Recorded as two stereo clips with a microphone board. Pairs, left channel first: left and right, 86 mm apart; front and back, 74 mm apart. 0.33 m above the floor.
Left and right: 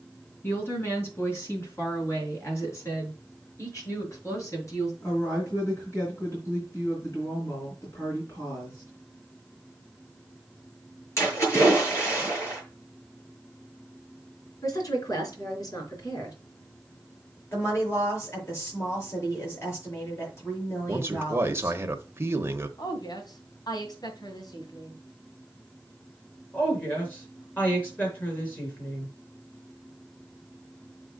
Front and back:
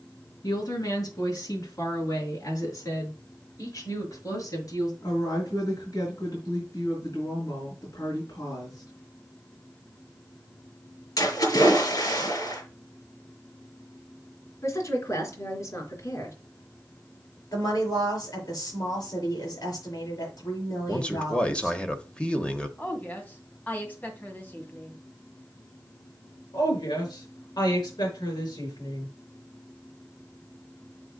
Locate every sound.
0.4 s a woman speaking: 30° left, 4 m; by 4.9 s 40° left, 6 m
5.0 s a woman speaking: 35° left, 3.5 m
11.2 s a splash: 30° left, 6 m
14.6 s a woman speaking: 45° left, 3.5 m
17.5 s a woman speaking: 30° left, 6 m
20.9 s a man speaking: 65° right, 1.0 m
22.8 s a woman speaking: 65° left, 2.5 m
26.5 s a woman speaking: 20° left, 5.5 m